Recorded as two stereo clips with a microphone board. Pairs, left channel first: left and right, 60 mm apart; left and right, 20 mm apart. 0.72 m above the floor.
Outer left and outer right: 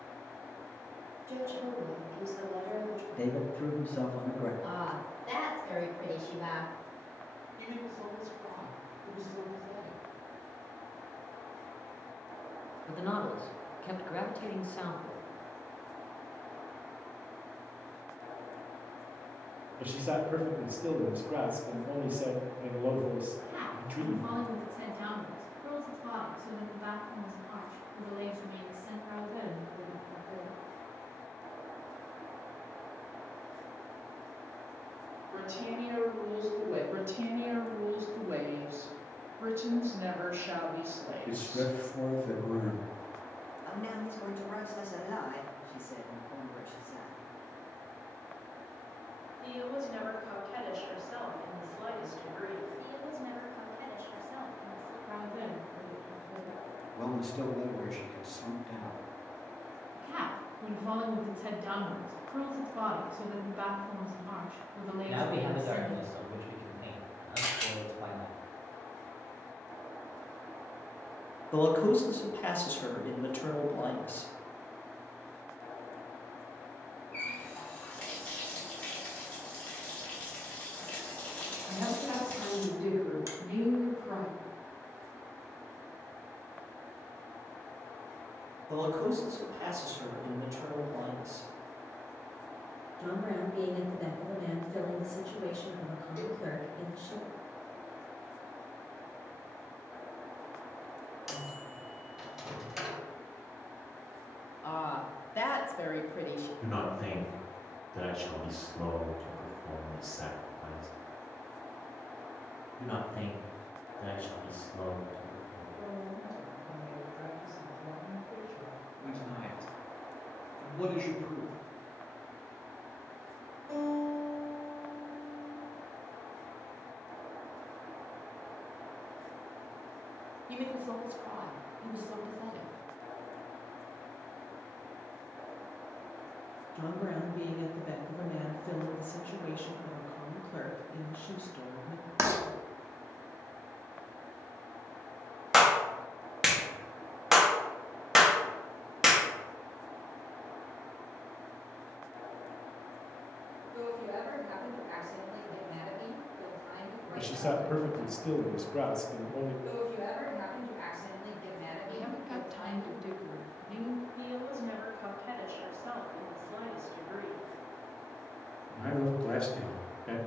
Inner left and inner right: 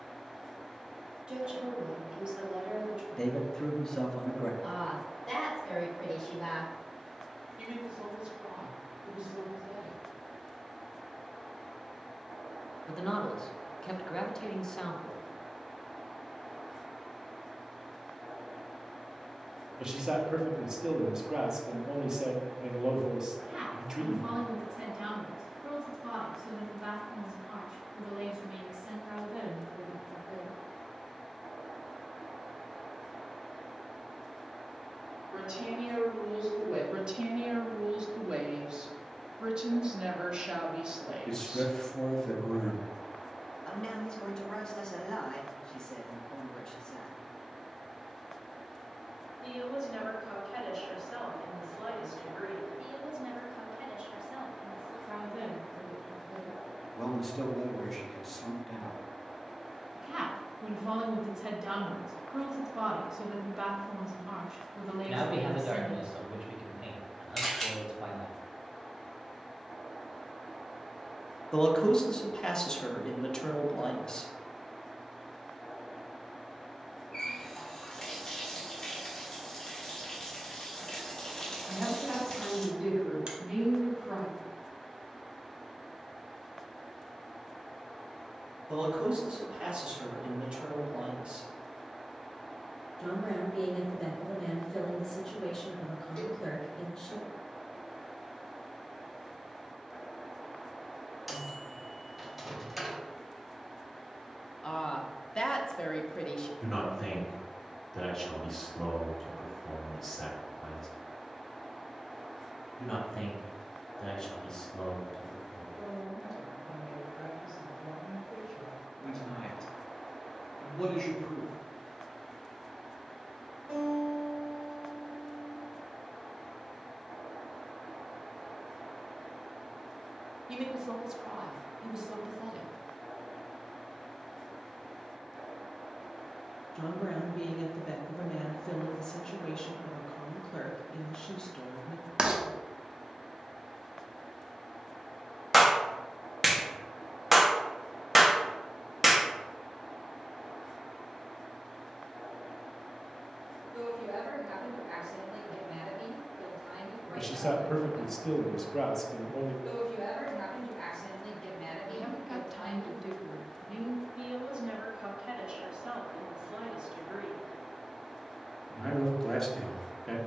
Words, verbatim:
Judge Owen used a letter which David threw himself on the ground. Ah, that's very pretty, she laughed. He made us almost cry. It was his own play. But the Nautilus kept gravitating southward. But she sat perfectly still in his grasp and only said in a low voice, How? "Between I'm you." falling with its head downwards. Furls its body so that the backbone is arched, with the legs remaining centrale over the quadrille. Britannia rules the way. Britannia rules the waves. Britons never shall be slaves. It stretched forth and murmured. Oh, now he's going to roast us alive, she said in the corner where she sat. Thea was never coquettish herself in the slightest degree. Thea was never coquettish herself in the slightest degree. Wellness still lay where she had slumped down. A cat, when falling with its head downwards, curls its body so that the back forms an arch, with the legs Now we have a darkness on which we can paint an unspoiled twilight. The Lycosa surpasses her in maternal blindness. Just that time the dicker made her frightened. The Lycosa surpasses her in maternal blindness. John Brown being at the beck of a man filling the situation of a common clerk in the ship. Ah, that's very pretty. Do not think that I shall be slow to perform this sacrifice. Do not think that I shall be slow to perform. For a long time, he made a practice of drawing a picture of. We deny it. And what is your proof? He made us almost cry. He was so pathetic. John Brown being at the beck of a man filling the situation of a common clerk in the shoe store of Nicholas. So if you ever happen to accidentally get mad at me, he'll tie me right. But she sat perfectly still in his grasp and only. So if you ever happen to accidentally get mad at me, I haven't got time to dicker. Thea was never coquettish herself in the slightest degree. I love Glassdale.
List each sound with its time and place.
1.3 s a woman speaking: 50° right (ahead or behind), 1.5 m
3.1 s a man speaking: 30° left (ahead or behind), 0.5 m
4.6 s a woman speaking: 10° left (ahead or behind), 1.8 m
7.6 s a woman speaking: 60° right (ahead or behind), 1.7 m
12.9 s a man speaking: 30° left (ahead or behind), 0.5 m
19.8 s a man speaking: 25° right (ahead or behind), 0.8 m
23.4 s a woman speaking: 30° right (ahead or behind), 1.8 m
29.1 s a woman speaking: 55° right (ahead or behind), 1.3 m
35.3 s a woman speaking: 50° right (ahead or behind), 1.6 m
36.9 s a woman speaking: 40° right (ahead or behind), 0.8 m
41.3 s a man speaking: 30° left (ahead or behind), 0.8 m
43.6 s a man speaking: 40° left (ahead or behind), 0.8 m
49.4 s a woman speaking: 5° right (ahead or behind), 1.9 m
52.8 s a woman speaking: 45° right (ahead or behind), 1.0 m
55.1 s a woman speaking: 30° right (ahead or behind), 0.8 m
57.0 s a man speaking: 5° left (ahead or behind), 0.9 m
60.0 s a woman speaking: 25° right (ahead or behind), 0.6 m
65.1 s a man speaking: 50° right (ahead or behind), 1.0 m
67.4 s a camera shutter: 15° left (ahead or behind), 1.4 m
71.5 s a man speaking: 35° left (ahead or behind), 0.6 m
77.1 s a running tap: 25° left (ahead or behind), 0.9 m
81.7 s a woman speaking: 5° right (ahead or behind), 1.8 m
83.3 s a finger snap: 60° right (ahead or behind), 0.8 m
88.7 s a man speaking: 60° right (ahead or behind), 1.6 m
93.0 s a woman speaking: 20° left (ahead or behind), 1.4 m
96.2 s a cowbell: 50° left (ahead or behind), 1.4 m
101.3 s a microwave: 5° right (ahead or behind), 0.8 m
104.6 s a woman speaking: 45° left (ahead or behind), 0.6 m
106.6 s a man speaking: 5° left (ahead or behind), 1.9 m
112.8 s a man speaking: 35° left (ahead or behind), 1.3 m
115.8 s a woman speaking: centre (ahead or behind), 1.6 m
119.0 s a man speaking: 25° left (ahead or behind), 1.2 m
123.7 s a guitar: 55° right (ahead or behind), 1.7 m
130.5 s a woman speaking: 25° right (ahead or behind), 0.7 m
136.8 s a woman speaking: 30° left (ahead or behind), 0.5 m
142.2 s writing: 55° right (ahead or behind), 0.7 m
145.5 s a clap: 5° right (ahead or behind), 0.6 m
153.7 s a woman speaking: 60° right (ahead or behind), 1.9 m
157.1 s a man speaking: 15° left (ahead or behind), 0.6 m
159.6 s a woman speaking: 40° left (ahead or behind), 1.2 m
161.9 s a woman speaking: 5° right (ahead or behind), 0.5 m
164.2 s a woman speaking: 45° right (ahead or behind), 0.9 m
168.7 s a man speaking: 20° left (ahead or behind), 0.8 m